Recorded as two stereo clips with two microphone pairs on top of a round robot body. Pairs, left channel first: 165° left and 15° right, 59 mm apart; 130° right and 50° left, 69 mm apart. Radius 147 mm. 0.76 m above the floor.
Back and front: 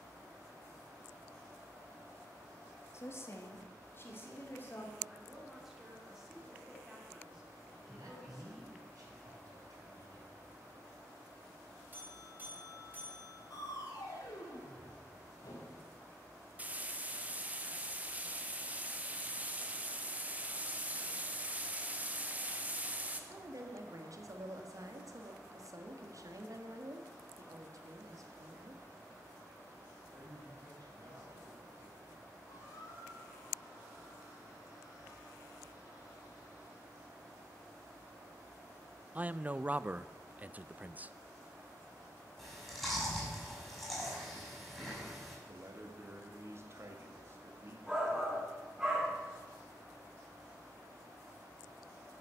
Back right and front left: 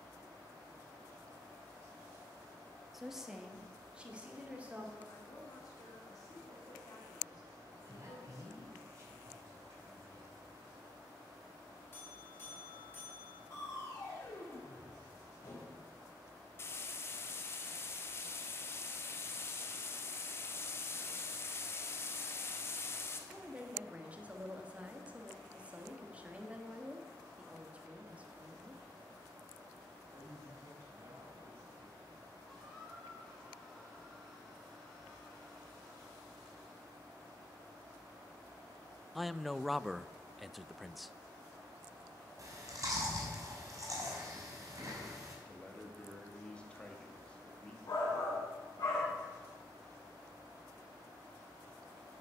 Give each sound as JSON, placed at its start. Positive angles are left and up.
{"t": 2.9, "sound": "a woman speaking", "azimuth_deg": 125, "distance_m": 1.6}
{"t": 5.1, "sound": "a woman speaking", "azimuth_deg": -95, "distance_m": 3.0}
{"t": 7.8, "sound": "a man speaking", "azimuth_deg": 10, "distance_m": 7.5}
{"t": 11.9, "sound": "a buzzer", "azimuth_deg": -75, "distance_m": 4.0}
{"t": 13.5, "sound": "crushing", "azimuth_deg": -175, "distance_m": 3.5}
{"t": 16.6, "sound": "frying", "azimuth_deg": -70, "distance_m": 1.2}
{"t": 23.3, "sound": "a woman speaking", "azimuth_deg": -10, "distance_m": 1.8}
{"t": 30.1, "sound": "a man speaking", "azimuth_deg": 25, "distance_m": 5.5}
{"t": 32.5, "sound": "a squeak", "azimuth_deg": 145, "distance_m": 3.0}
{"t": 39.1, "sound": "a man speaking", "azimuth_deg": 5, "distance_m": 0.5}
{"t": 42.4, "sound": "chewing", "azimuth_deg": 80, "distance_m": 5.5}
{"t": 45.5, "sound": "a man speaking", "azimuth_deg": -50, "distance_m": 2.0}
{"t": 47.9, "sound": "a shout", "azimuth_deg": -95, "distance_m": 2.0}